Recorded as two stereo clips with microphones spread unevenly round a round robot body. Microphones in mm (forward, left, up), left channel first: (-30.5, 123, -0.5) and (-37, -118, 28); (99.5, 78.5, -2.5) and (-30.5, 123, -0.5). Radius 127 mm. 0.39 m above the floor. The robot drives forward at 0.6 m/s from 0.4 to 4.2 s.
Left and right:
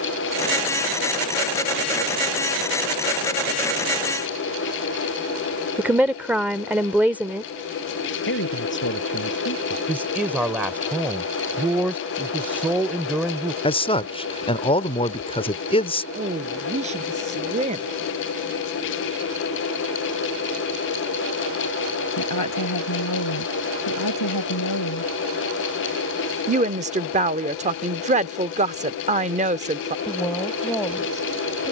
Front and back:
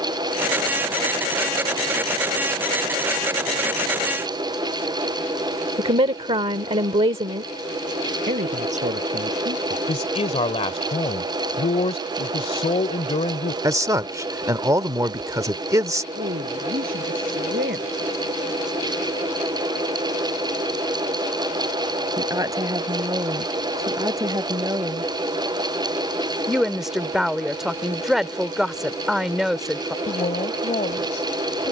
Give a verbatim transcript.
To commit a crime and emblazon it. Carry that sort of thing. This is our last home. Yours is the sole enduring root. As such, and all the more because it is... Oh, we should swear. He ought to have known. He ought to have known. You and Mister Bowley are talking dreadful gossip. I know, said Papa. Well, Wallace.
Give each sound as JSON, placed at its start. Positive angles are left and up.
{"t": 5.8, "sound": "a woman speaking", "azimuth_deg": 180}
{"t": 8.3, "sound": "a man speaking", "azimuth_deg": 130}
{"t": 9.9, "sound": "a man speaking", "azimuth_deg": -5}
{"t": 13.6, "sound": "a man speaking", "azimuth_deg": 115}
{"t": 16.1, "sound": "a woman speaking", "azimuth_deg": -155}
{"t": 22.2, "sound": "a woman speaking", "azimuth_deg": 95}
{"t": 26.5, "sound": "a woman speaking", "azimuth_deg": -115}
{"t": 30.1, "sound": "a woman speaking", "azimuth_deg": 5}